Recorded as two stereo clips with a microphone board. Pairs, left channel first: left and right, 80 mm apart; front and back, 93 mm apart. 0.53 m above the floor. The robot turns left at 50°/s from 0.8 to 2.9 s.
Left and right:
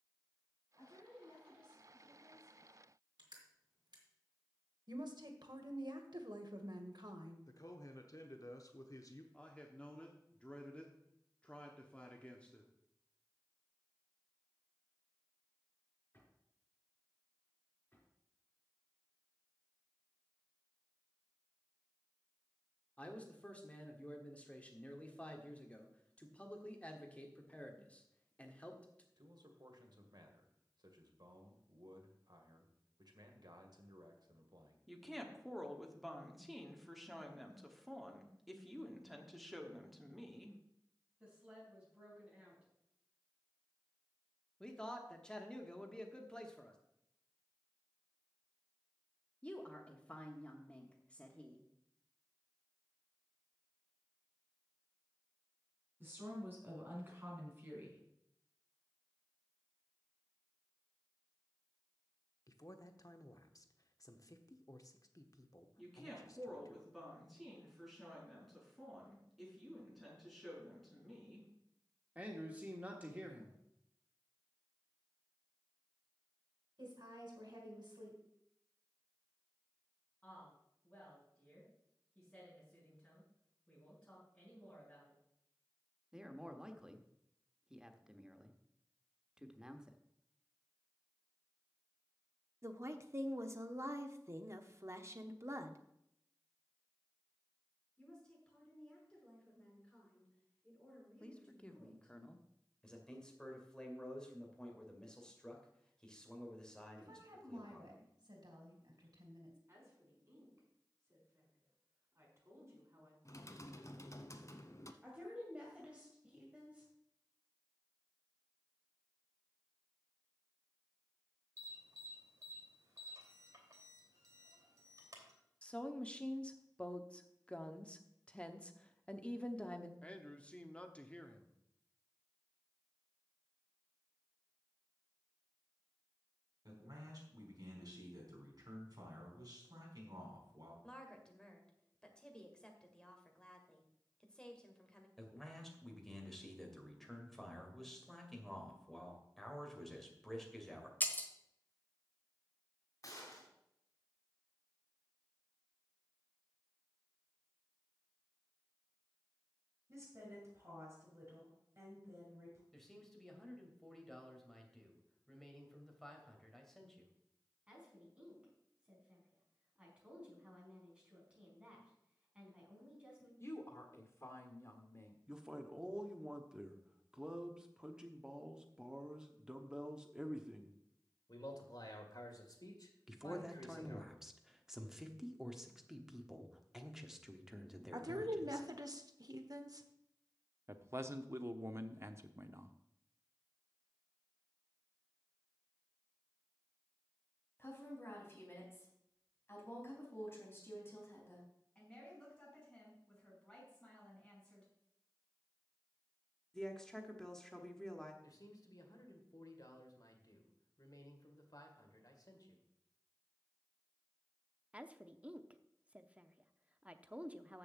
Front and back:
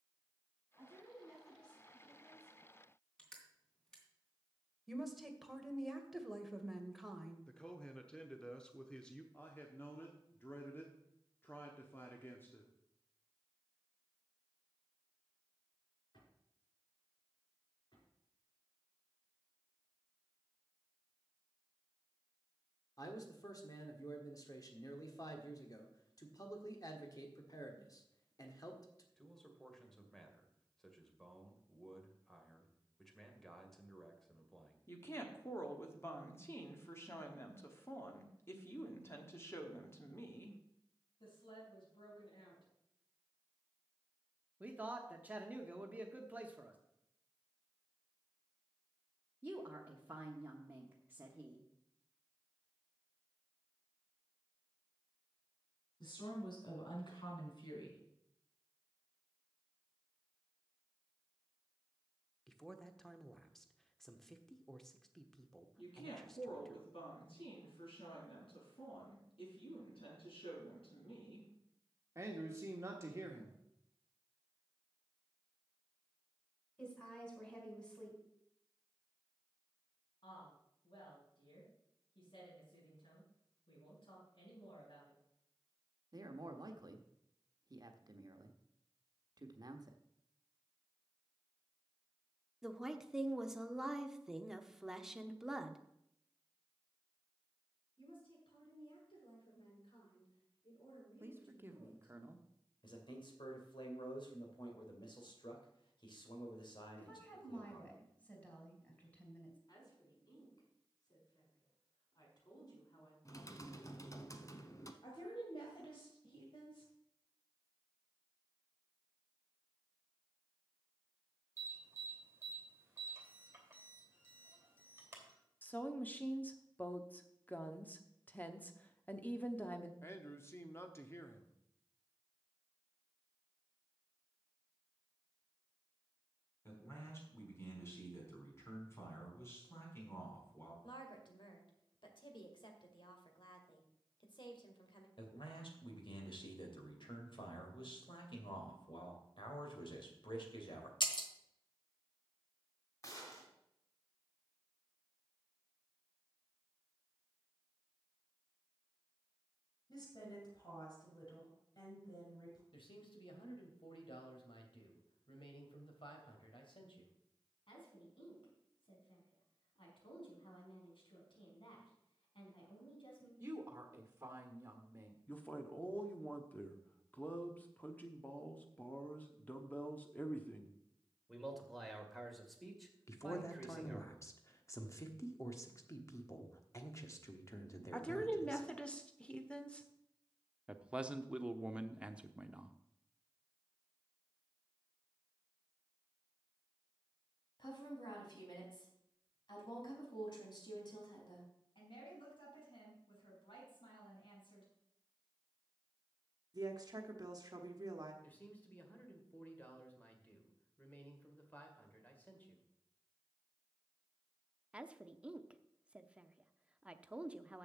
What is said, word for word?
You must take part in the active life of mankind. The Kohen attended us with his youth. I have known it, dreaded it, tried to fight against it. I was the first man of your administration nearly five years ago to publicly advocate preparedness and helped... Tools are portions of matter, such as bone, wood, iron, which man guides and directs in applying. You can't quarrel with Bonteen for showing them to Fawn if you intend to show them to me. The sled was broken out. We thought that Chattanooga would be a good place for us. You are a fine young mink, said he. The storm was of uncommon fury. Before that time elapsed, some fifty or sixty people... You can't quarrel with Bonteen for showing them to Fawn if you intend to show them to me. Andrew seemed not to hear him. His eyes were heavy with sleep. Ah, well, dear, he said in a soothing tone, we won't talk any more about it. They are more likely, he added demurely, to denounce it. The white thing was a live thing of flesh and blood. You must take part in the active life of mankind in order... Please forgive me, Colonel. As a faint spurt of flame rose from the point where the missile struck, he swung over the side and was... If I had my way, said Dolly after ten minutes. As for the ink, said Fairfield, I told you how I... Are there any Methodist heathens? Sewing machines, boats, guns, tents, and even diamond... Andrew seemed not to hear him. At last we began to see that the return fire was slacking off while... Margaret demurred, but Tibby accepted the offer gladly. It saved him from coming... At last we began to see that the return fire was slacking off while ours was as brisk as ever. Miss Bennet paused a little, and then replied, There seems to be one hundred forty dollars my due, remaining from the five hundred I sent you. As for the ink, said Fairfield, I told you how I managed to obtain that, and I only just... You are a fine young man. You'll find all you want there. Clubs, punching balls, bars, dumbbells, everything. We multiply our powers of speech. Before that time elapsed, some fifty or sixty people anxious to return to their... Are there any Methodist heathens? A pleasant little woman answered my knock. Cover and Brown a few minutes. Add one cup of water and stew until tender. And Mary looked up at him with her bright smile and answered, The exchequer bills shall be realized. There seems to be one hundred forty dollars my due, remaining from the five hundred I sent you. As for the ink, said Feria, I told you how I...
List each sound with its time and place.
0.8 s a woman speaking: 120° left, 4.5 m; by 2.6 s 35° left, 4.5 m
3.2 s crushing: 80° right, 3 m
4.9 s a woman speaking: 90° right, 1.7 m
7.5 s a man speaking: 80° left, 0.9 m
9.3 s a man speaking: 35° left, 1.3 m
16.1 s a drawer: 25° left, 5 m
23.0 s a man speaking: 25° left, 1.6 m
29.2 s a man speaking: 85° right, 2.0 m
34.9 s a woman speaking: straight ahead, 1.3 m
41.2 s a woman speaking: 15° right, 5 m
44.6 s a man speaking: 150° left, 1.1 m
49.4 s a woman speaking: 145° left, 1.1 m
56.0 s a woman speaking: 25° right, 4.5 m
62.5 s a man speaking: 85° left, 1.1 m
65.8 s a woman speaking: straight ahead, 5 m
72.2 s a man speaking: 150° right, 1.3 m
76.8 s a woman speaking: 75° right, 3.5 m
80.2 s a woman speaking: 15° left, 5 m
86.1 s a man speaking: 170° right, 1.1 m
92.6 s a woman speaking: 100° right, 0.9 m
98.0 s a woman speaking: 10° left, 5.5 m
101.2 s a man speaking: 150° left, 1.0 m
102.8 s a man speaking: 10° left, 2.5 m
107.0 s a woman speaking: 75° right, 3.5 m
109.7 s a woman speaking: 35° right, 6 m
113.2 s typing on a keyboard: 45° left, 0.9 m
115.0 s a woman speaking: 15° right, 2 m
121.6 s an alarm: 120° right, 2.5 m
125.6 s a woman speaking: 40° left, 0.9 m
130.0 s a man speaking: 30° left, 1.0 m
136.7 s a man speaking: 60° right, 4 m
140.8 s a woman speaking: 15° left, 2.0 m
145.2 s a man speaking: 5° left, 2.5 m
151.0 s breaking glass: 25° left, 1.1 m
153.0 s a gunshot: 50° left, 3.5 m
159.9 s a woman speaking: 40° right, 6.5 m
162.7 s a man speaking: 5° left, 2.5 m
167.7 s a woman speaking: 15° right, 4.5 m
173.4 s a woman speaking: 120° left, 1.8 m
175.3 s a man speaking: 35° right, 1.1 m
181.3 s a man speaking: 90° left, 2 m
183.1 s a man speaking: 10° right, 1.1 m
187.9 s a woman speaking: 75° right, 1.1 m
190.7 s a man speaking: 110° right, 0.8 m
197.6 s a woman speaking: 30° left, 4 m
201.8 s a woman speaking: 10° left, 6 m
206.5 s a woman speaking: 170° left, 1.2 m
208.2 s a man speaking: 70° left, 2 m
214.7 s a woman speaking: 130° right, 0.6 m